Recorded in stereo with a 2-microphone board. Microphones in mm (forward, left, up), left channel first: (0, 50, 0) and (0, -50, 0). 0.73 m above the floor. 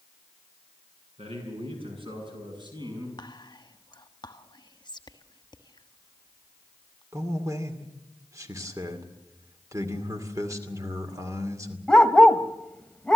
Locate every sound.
1.2 s a man speaking: 70° right (ahead or behind), 6.5 m; by 3.1 s 45° right (ahead or behind), 5.5 m
3.2 s whispering: 45° left (ahead or behind), 1.1 m
7.1 s a man speaking: 30° right (ahead or behind), 2.5 m
11.9 s a dog barking: 10° left (ahead or behind), 0.7 m